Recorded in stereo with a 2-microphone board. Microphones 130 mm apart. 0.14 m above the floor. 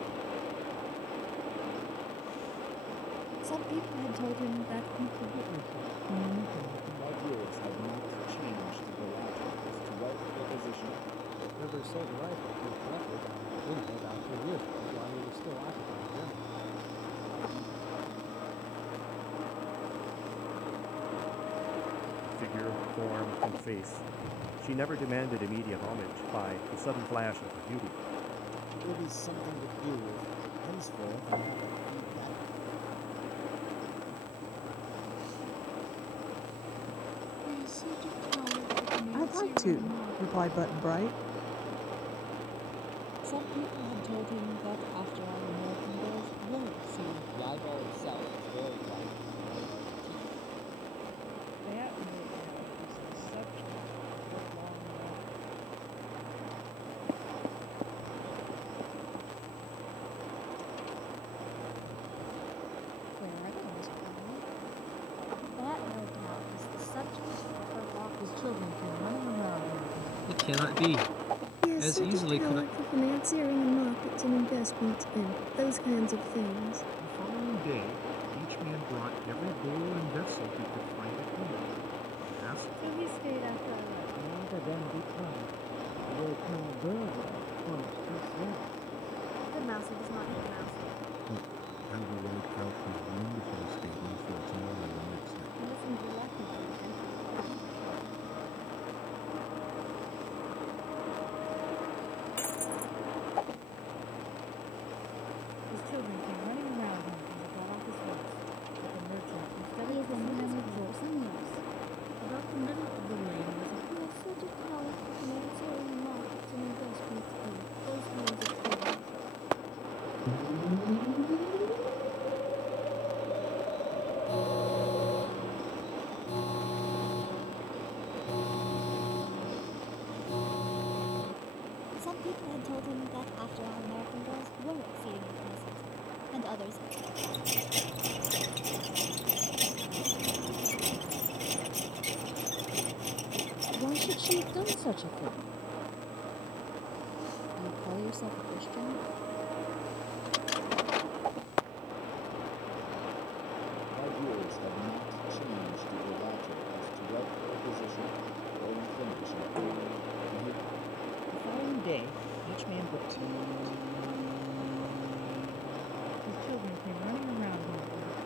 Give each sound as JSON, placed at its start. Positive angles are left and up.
{"t": 3.4, "sound": "a woman speaking", "side_deg": 0}
{"t": 5.0, "sound": "a woman speaking", "side_deg": -85}
{"t": 7.0, "sound": "a man speaking", "side_deg": 50}
{"t": 11.6, "sound": "a man speaking", "side_deg": -25}
{"t": 22.2, "sound": "a man speaking", "side_deg": 20}
{"t": 28.7, "sound": "a man speaking", "side_deg": 60}
{"t": 31.3, "sound": "a piano", "side_deg": -40}
{"t": 37.5, "sound": "a woman speaking", "side_deg": 5}
{"t": 39.1, "sound": "a woman speaking", "side_deg": 20}
{"t": 43.2, "sound": "a woman speaking", "side_deg": -45}
{"t": 47.3, "sound": "a man speaking", "side_deg": 30}
{"t": 51.6, "sound": "a woman speaking", "side_deg": -85}
{"t": 56.8, "sound": "knocking", "side_deg": -85}
{"t": 63.2, "sound": "a woman speaking", "side_deg": 80}
{"t": 65.6, "sound": "a woman speaking", "side_deg": 5}
{"t": 68.2, "sound": "a woman speaking", "side_deg": -40}
{"t": 70.3, "sound": "a man speaking", "side_deg": -5}
{"t": 71.6, "sound": "a woman speaking", "side_deg": 20}
{"t": 77.0, "sound": "a man speaking", "side_deg": -15}
{"t": 82.8, "sound": "a woman speaking", "side_deg": -80}
{"t": 84.2, "sound": "a woman speaking", "side_deg": 30}
{"t": 89.5, "sound": "a woman speaking", "side_deg": 20}
{"t": 91.3, "sound": "a man speaking", "side_deg": 30}
{"t": 95.6, "sound": "a woman speaking", "side_deg": -80}
{"t": 102.4, "sound": "breaking glass", "side_deg": 15}
{"t": 105.7, "sound": "a woman speaking", "side_deg": -70}
{"t": 109.9, "sound": "a woman speaking", "side_deg": 75}
{"t": 112.2, "sound": "a woman speaking", "side_deg": -15}
{"t": 113.9, "sound": "a woman speaking", "side_deg": 35}
{"t": 120.3, "sound": "a whoosh", "side_deg": 55}
{"t": 124.3, "sound": "an alarm", "side_deg": 55}
{"t": 132.0, "sound": "a woman speaking", "side_deg": 0}
{"t": 136.9, "sound": "cutlery clinking", "side_deg": -65}
{"t": 143.8, "sound": "a woman speaking", "side_deg": 35}
{"t": 147.6, "sound": "a woman speaking", "side_deg": -40}
{"t": 154.0, "sound": "a man speaking", "side_deg": 65}
{"t": 159.6, "sound": "a snare drum", "side_deg": -15}
{"t": 161.3, "sound": "a man speaking", "side_deg": 50}
{"t": 163.1, "sound": "singing", "side_deg": -60}
{"t": 166.3, "sound": "a woman speaking", "side_deg": -85}